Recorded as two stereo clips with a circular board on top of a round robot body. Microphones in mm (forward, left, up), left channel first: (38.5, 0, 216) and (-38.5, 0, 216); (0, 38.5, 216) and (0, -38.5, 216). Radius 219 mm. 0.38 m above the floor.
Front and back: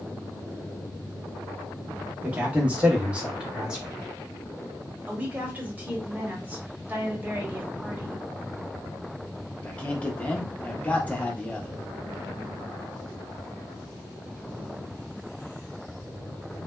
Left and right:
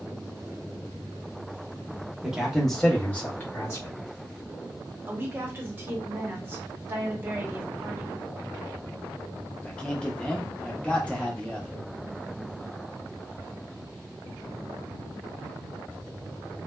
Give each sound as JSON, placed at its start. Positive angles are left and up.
{"t": 2.2, "sound": "a man speaking", "azimuth_deg": -150, "distance_m": 1.3}
{"t": 5.0, "sound": "a woman speaking", "azimuth_deg": -130, "distance_m": 1.4}
{"t": 9.6, "sound": "a man speaking", "azimuth_deg": 35, "distance_m": 1.1}